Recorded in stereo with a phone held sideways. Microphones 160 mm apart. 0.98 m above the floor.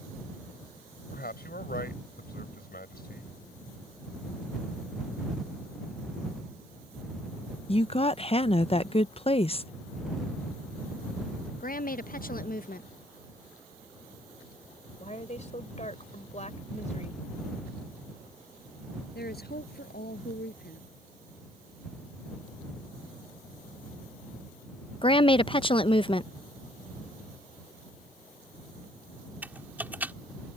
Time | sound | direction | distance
1.1 | a man speaking | 80° left | ?
7.7 | a woman speaking | 40° left (ahead or behind) | ?
11.6 | a woman speaking | 65° left (ahead or behind) | ?
15.0 | a woman speaking | 45° left (ahead or behind) | ?
19.1 | a woman speaking | 90° left | ?
25.0 | a woman speaking | 35° left (ahead or behind) | ?
29.4 | typing on a keyboard | 10° right (ahead or behind) | ?